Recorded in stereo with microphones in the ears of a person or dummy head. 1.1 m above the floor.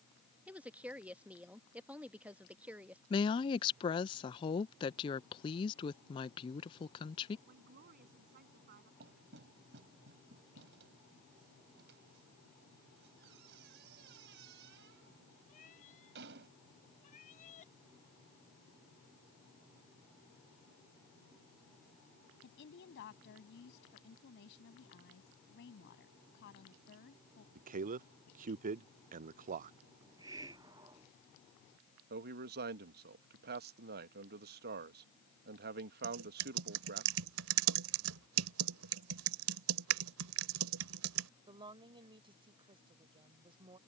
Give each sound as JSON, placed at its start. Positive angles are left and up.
{"t": 0.5, "sound": "a woman speaking", "side_deg": -10}
{"t": 3.1, "sound": "a woman speaking", "side_deg": 30}
{"t": 7.5, "sound": "a woman speaking", "side_deg": -50}
{"t": 9.0, "sound": "knocking", "side_deg": -60}
{"t": 15.5, "sound": "a cat meowing", "side_deg": 40}
{"t": 22.4, "sound": "a woman speaking", "side_deg": 60}
{"t": 27.6, "sound": "a man speaking", "side_deg": -40}
{"t": 30.0, "sound": "a hiss", "side_deg": -20}
{"t": 32.1, "sound": "a man speaking", "side_deg": -45}
{"t": 36.0, "sound": "typing on a keyboard", "side_deg": -80}
{"t": 41.5, "sound": "a woman speaking", "side_deg": -25}